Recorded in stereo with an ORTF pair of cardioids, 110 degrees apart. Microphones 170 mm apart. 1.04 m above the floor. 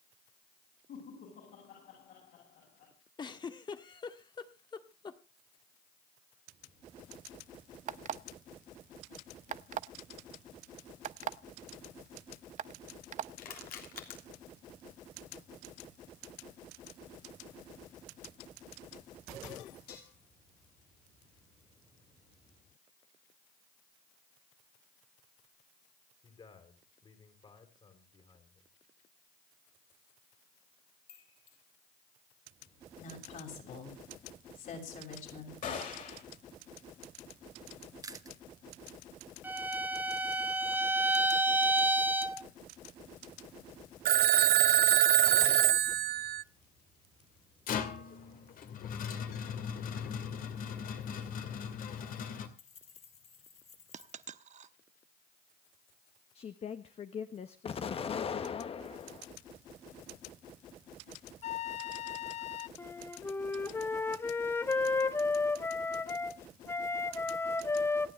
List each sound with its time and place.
0.9 s laughter: 70° left, 9 m; by 2.9 s 65° left, 8 m
3.2 s a giggle: 25° left, 1.4 m
7.9 s an alarm clock: 45° right, 0.6 m
13.4 s crushing: 60° left, 3.5 m
19.9 s dishes clattering: 65° left, 4 m
26.2 s a man speaking: 35° left, 4 m
31.1 s a chime: 65° left, 7 m
33.0 s a woman speaking: 55° left, 6 m
35.6 s a gunshot: 50° left, 5 m
38.0 s chewing: 20° right, 1.4 m
39.4 s a violin: 10° right, 1.3 m
44.0 s a phone ringing: 65° right, 0.5 m
47.7 s a rattle: 55° left, 2.5 m
52.6 s keys jangling: 45° left, 5 m
53.9 s a dropped coin: 45° right, 0.9 m
56.4 s a woman speaking: 40° left, 1.3 m
57.6 s an explosion: 35° left, 1.2 m
61.4 s a flute: 40° left, 0.5 m
62.8 s a flute: 15° left, 0.9 m